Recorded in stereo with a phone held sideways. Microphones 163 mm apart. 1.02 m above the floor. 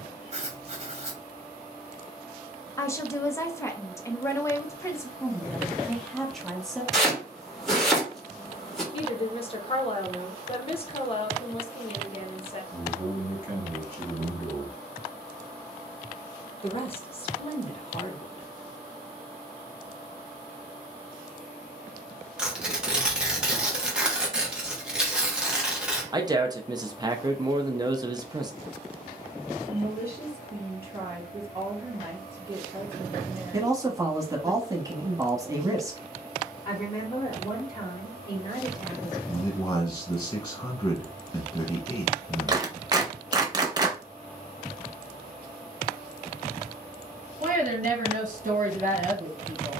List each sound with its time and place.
0.3 s writing: 45° right (ahead or behind), 1.0 m
2.8 s a woman speaking: 15° left (ahead or behind), 0.6 m
5.2 s a woman speaking: centre (ahead or behind), 1.1 m
6.9 s chopping: centre (ahead or behind), 1.3 m
8.9 s a woman speaking: 35° left (ahead or behind), 0.8 m
12.7 s a man speaking: 15° right (ahead or behind), 1.7 m
16.6 s a woman speaking: 35° left (ahead or behind), 0.8 m
22.4 s tearing paper: 5° right (ahead or behind), 0.8 m
26.1 s a man speaking: 25° right (ahead or behind), 0.5 m
29.7 s a woman speaking: 15° right (ahead or behind), 1.6 m
33.5 s a man speaking: 20° right (ahead or behind), 1.0 m
36.6 s a woman speaking: 30° left (ahead or behind), 0.8 m
39.3 s a man speaking: 25° left (ahead or behind), 1.2 m
42.5 s a clap: 25° right (ahead or behind), 0.6 m
47.4 s a woman speaking: 55° right (ahead or behind), 1.2 m